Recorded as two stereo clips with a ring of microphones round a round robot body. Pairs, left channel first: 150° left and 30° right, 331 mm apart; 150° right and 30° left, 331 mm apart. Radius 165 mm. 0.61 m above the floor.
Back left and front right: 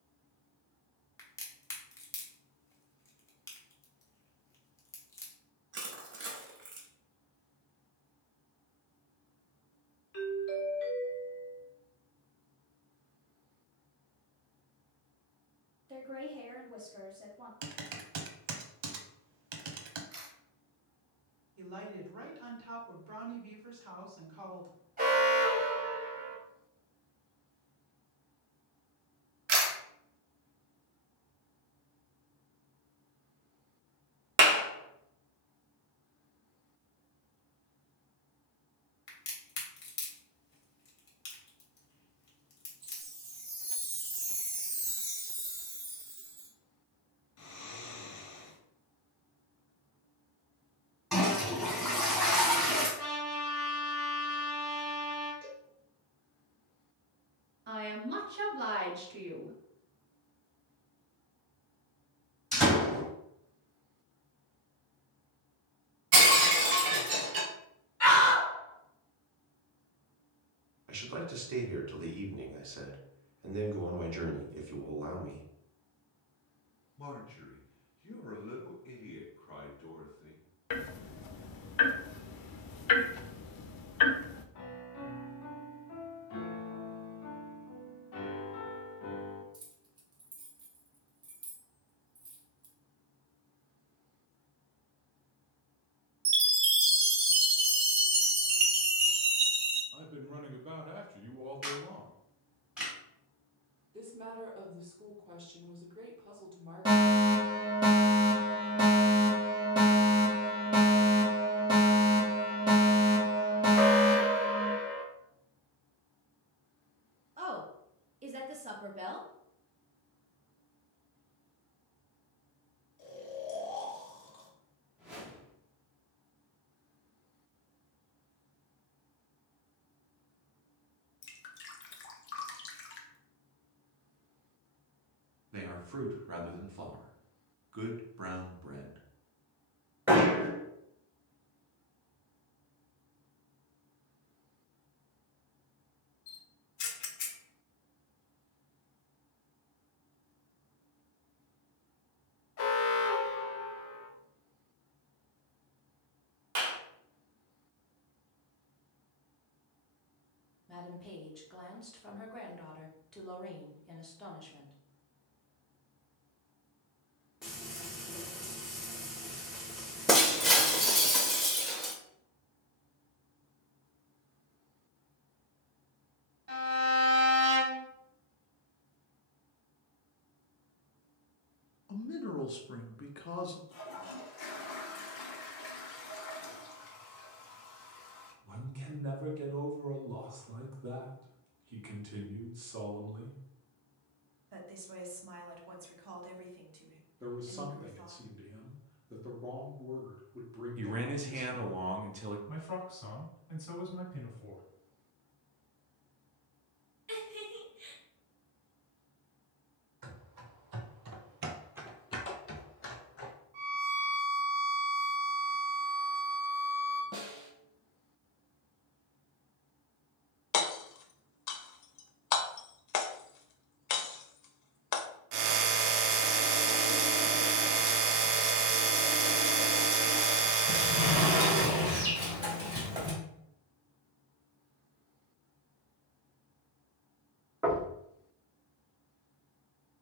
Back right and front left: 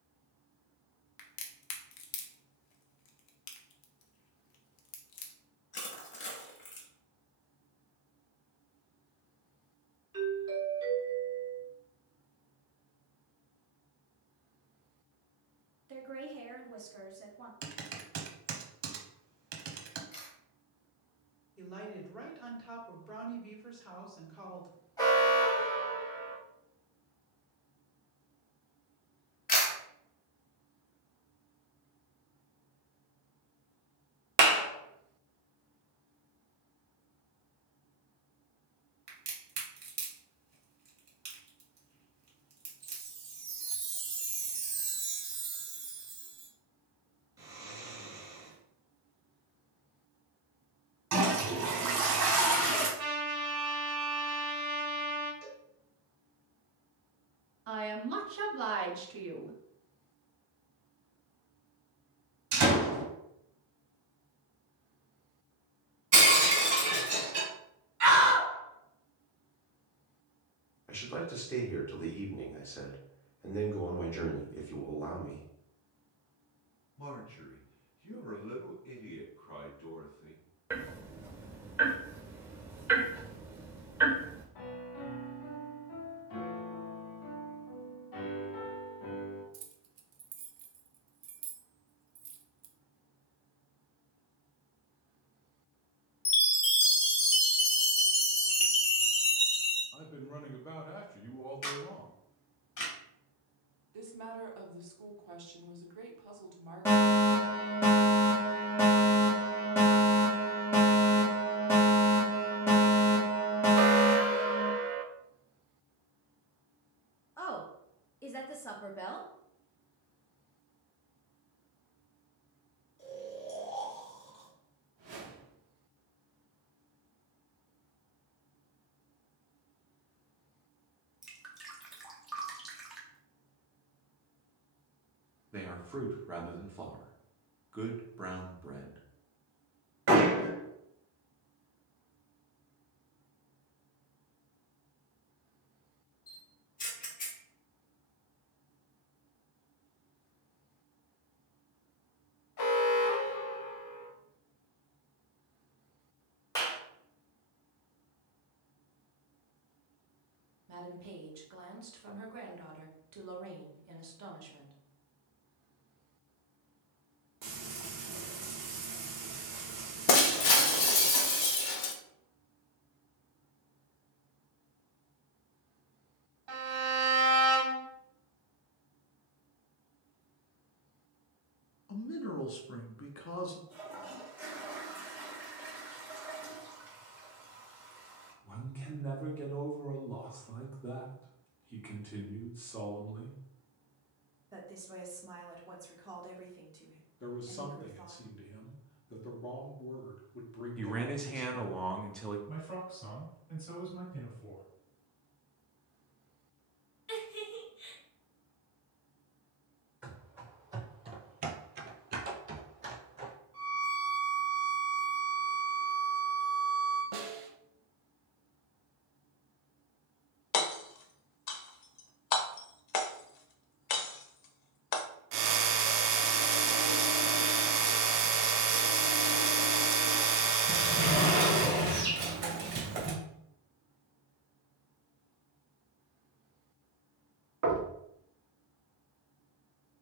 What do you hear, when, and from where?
1.2 s a crack: 130° right, 0.7 m
5.7 s crushing: 90° right, 1.1 m
10.1 s a doorbell: 105° left, 1.7 m
15.9 s a woman speaking: 40° left, 1.2 m
17.6 s typing on a keyboard: 15° right, 0.7 m
20.1 s a camera shutter: 75° right, 1.5 m
21.6 s a woman speaking: 60° right, 1.6 m
25.0 s an alarm: 75° right, 1.4 m
29.5 s a camera shutter: 85° right, 1.2 m
34.4 s a clap: straight ahead, 0.7 m
39.1 s a crack: 90° left, 1.6 m
42.8 s a chime: 25° right, 2 m
47.4 s snoring: 110° left, 1.5 m
51.1 s a toilet flushing: 60° left, 2.5 m
53.0 s a trumpet: 65° left, 2.5 m
55.4 s a cowbell: 55° left, 2 m
57.7 s a woman speaking: 10° left, 0.9 m
62.5 s a door slam: 60° left, 2 m
66.1 s breaking glass: 40° right, 1.4 m
68.0 s a scream: 65° left, 2.5 m
70.9 s a man speaking: 65° right, 1.2 m
77.0 s a man speaking: 160° right, 1.1 m
80.7 s ticking: 115° left, 0.5 m
84.5 s a piano: 170° right, 0.7 m
89.5 s keys jangling: 45° left, 0.7 m
96.2 s a chime: 75° right, 0.8 m
99.9 s a man speaking: 80° right, 0.7 m
101.6 s a camera shutter: 115° right, 1.5 m
103.9 s a woman speaking: 45° left, 1.2 m
106.8 s a fire alarm: 80° right, 1.5 m
113.8 s an alarm: 65° left, 0.5 m
117.4 s a woman speaking: 75° right, 0.7 m
123.0 s snoring: 140° left, 1.4 m
125.0 s a whoosh: 55° left, 1.4 m
131.2 s dripping: 120° left, 0.7 m
135.5 s a man speaking: 50° right, 1.1 m
140.1 s hammering: 55° left, 1.9 m
146.3 s a camera shutter: 140° left, 0.9 m
152.6 s an alarm: 170° right, 0.7 m
156.6 s a clap: 70° right, 1.4 m
160.7 s a woman speaking: 60° left, 1.2 m
167.4 s frying: 55° left, 1.9 m
170.1 s breaking glass: 120° right, 0.7 m
176.5 s a violin: 30° left, 1.9 m
181.9 s a man speaking: 175° right, 0.6 m
183.7 s a toilet flushing: 115° left, 1.1 m
188.4 s a man speaking: 65° right, 1.3 m
194.5 s a woman speaking: 50° right, 1.0 m
197.2 s a man speaking: 105° right, 1.1 m
200.8 s a man speaking: 65° right, 0.5 m
202.5 s a man speaking: 145° left, 2.0 m
207.1 s a giggle: 95° right, 1.5 m
210.0 s running footsteps: 55° right, 1.5 m; by 213.3 s 100° left, 1.5 m
213.5 s a violin: 15° right, 2.5 m
217.1 s a snare drum: 50° left, 1.0 m
220.5 s hammering: 175° right, 0.5 m
225.3 s a drill: 5° right, 0.5 m
230.7 s a sliding door: 50° left, 1.9 m
237.6 s knocking: 50° left, 1.1 m